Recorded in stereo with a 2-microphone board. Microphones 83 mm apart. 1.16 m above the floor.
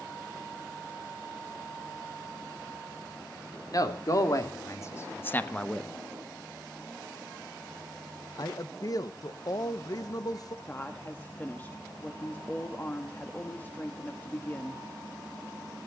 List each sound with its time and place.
3.7 s a man speaking: 50° left (ahead or behind), 3.5 m; by 5.9 s centre (ahead or behind), 1.0 m
8.4 s a man speaking: 50° left (ahead or behind), 1.1 m
10.7 s a woman speaking: 20° left (ahead or behind), 1.5 m